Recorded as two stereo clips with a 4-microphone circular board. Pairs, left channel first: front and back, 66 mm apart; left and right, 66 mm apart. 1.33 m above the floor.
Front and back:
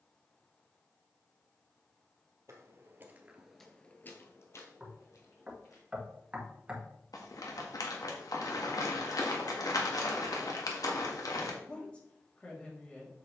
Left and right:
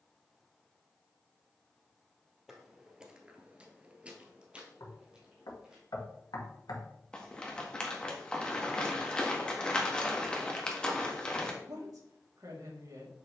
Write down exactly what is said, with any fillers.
What? cried Henriette.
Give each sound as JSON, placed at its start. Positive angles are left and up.
{"t": 2.5, "sound": "footsteps", "azimuth_deg": -175, "distance_m": 2.0}
{"t": 4.8, "sound": "knocking", "azimuth_deg": 105, "distance_m": 1.6}
{"t": 7.1, "sound": "a rattle", "azimuth_deg": 15, "distance_m": 1.5}
{"t": 11.6, "sound": "a woman speaking", "azimuth_deg": -70, "distance_m": 3.0}